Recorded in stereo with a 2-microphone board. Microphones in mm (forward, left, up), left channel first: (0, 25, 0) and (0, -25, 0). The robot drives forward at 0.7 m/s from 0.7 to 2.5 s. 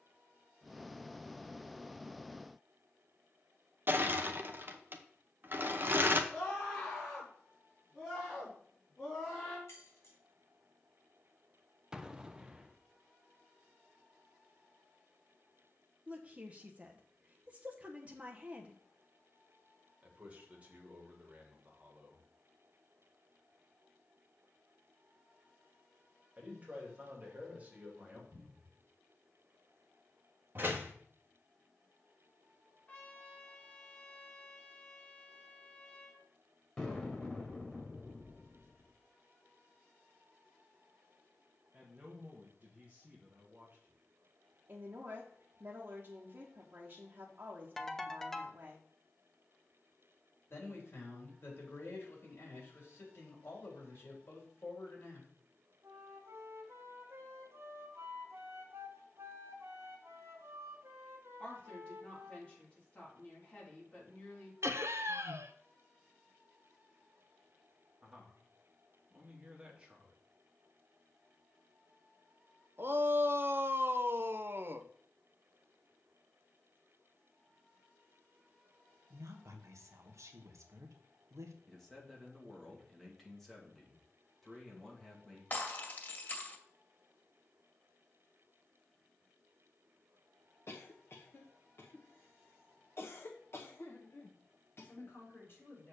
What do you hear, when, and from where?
3.9 s crushing: 45° right (ahead or behind), 0.8 m
6.3 s a scream: 5° left (ahead or behind), 3.5 m
9.7 s keys jangling: 60° left (ahead or behind), 2.5 m
11.9 s an explosion: 15° right (ahead or behind), 0.7 m
16.1 s a woman speaking: 25° right (ahead or behind), 0.8 m
20.0 s a man speaking: 30° right (ahead or behind), 2.5 m
26.4 s a man speaking: 30° right (ahead or behind), 2 m
28.3 s a cupboard door: 55° right (ahead or behind), 2.5 m
30.6 s a door slam: 45° right (ahead or behind), 1.3 m
32.9 s a trumpet: 25° left (ahead or behind), 2 m
36.8 s an explosion: 10° left (ahead or behind), 2.5 m
41.7 s a man speaking: 25° right (ahead or behind), 1.6 m
44.7 s a woman speaking: 50° right (ahead or behind), 1.1 m
47.8 s a ringtone: 5° left (ahead or behind), 0.7 m
50.5 s a man speaking: 50° left (ahead or behind), 3.5 m
55.8 s a flute: 65° right (ahead or behind), 2.5 m
61.4 s a woman speaking: 25° left (ahead or behind), 3.5 m
64.6 s laughter: 65° right (ahead or behind), 0.8 m
68.0 s a man speaking: 20° right (ahead or behind), 2 m
72.8 s a shout: 50° right (ahead or behind), 0.6 m
79.1 s a woman speaking: 80° right, 1.3 m
81.7 s a man speaking: 5° left (ahead or behind), 2.5 m
85.5 s breaking glass: 40° left (ahead or behind), 2 m
90.7 s a cough: 55° left (ahead or behind), 1.1 m
94.8 s a woman speaking: 45° left (ahead or behind), 5 m